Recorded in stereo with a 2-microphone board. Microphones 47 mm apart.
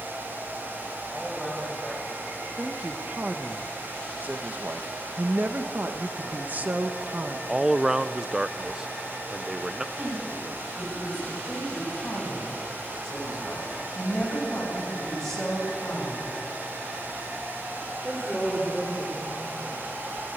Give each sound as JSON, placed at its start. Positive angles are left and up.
{"t": 1.1, "sound": "a man speaking", "side_deg": -10, "distance_m": 6.0}
{"t": 2.6, "sound": "a man speaking", "side_deg": -35, "distance_m": 1.4}
{"t": 7.5, "sound": "a man speaking", "side_deg": -10, "distance_m": 0.6}
{"t": 9.9, "sound": "a woman speaking", "side_deg": -45, "distance_m": 8.0}
{"t": 11.5, "sound": "a man speaking", "side_deg": 10, "distance_m": 6.0}
{"t": 18.0, "sound": "a woman speaking", "side_deg": 5, "distance_m": 4.0}